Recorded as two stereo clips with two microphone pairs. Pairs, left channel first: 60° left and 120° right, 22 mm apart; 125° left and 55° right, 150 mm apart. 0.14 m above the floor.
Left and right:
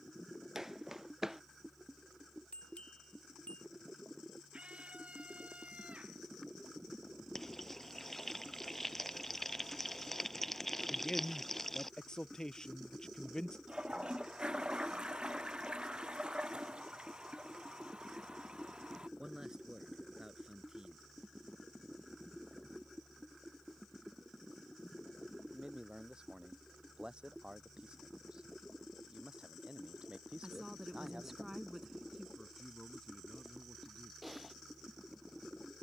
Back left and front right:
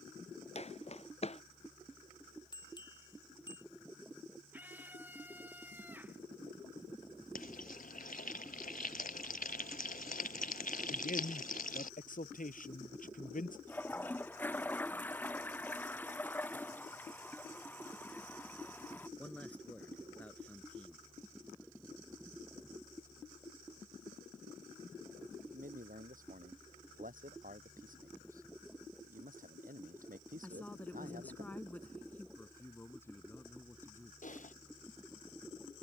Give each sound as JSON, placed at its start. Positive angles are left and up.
{"t": 0.6, "sound": "footsteps", "azimuth_deg": 170}
{"t": 2.5, "sound": "a bell", "azimuth_deg": 65}
{"t": 4.5, "sound": "a scream", "azimuth_deg": -135}
{"t": 7.3, "sound": "frying", "azimuth_deg": 135}
{"t": 10.9, "sound": "a man speaking", "azimuth_deg": 115}
{"t": 13.7, "sound": "a toilet flushing", "azimuth_deg": -160}
{"t": 19.2, "sound": "a man speaking", "azimuth_deg": -160}
{"t": 25.5, "sound": "a man speaking", "azimuth_deg": -80}
{"t": 30.4, "sound": "a woman speaking", "azimuth_deg": -170}
{"t": 32.4, "sound": "a man speaking", "azimuth_deg": 70}
{"t": 34.2, "sound": "typing on a keyboard", "azimuth_deg": 155}